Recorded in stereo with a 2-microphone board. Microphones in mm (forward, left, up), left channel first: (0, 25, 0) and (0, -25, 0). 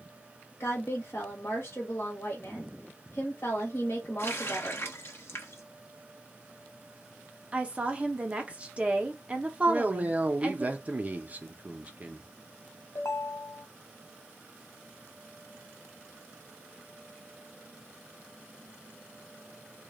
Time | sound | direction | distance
0.6 | a woman speaking | 50° left (ahead or behind) | 1.4 m
4.2 | a running tap | 50° left (ahead or behind) | 1.0 m
7.5 | a woman speaking | 25° right (ahead or behind) | 0.8 m
9.7 | a man speaking | 35° right (ahead or behind) | 0.7 m
12.9 | a ringtone | 65° left (ahead or behind) | 1.4 m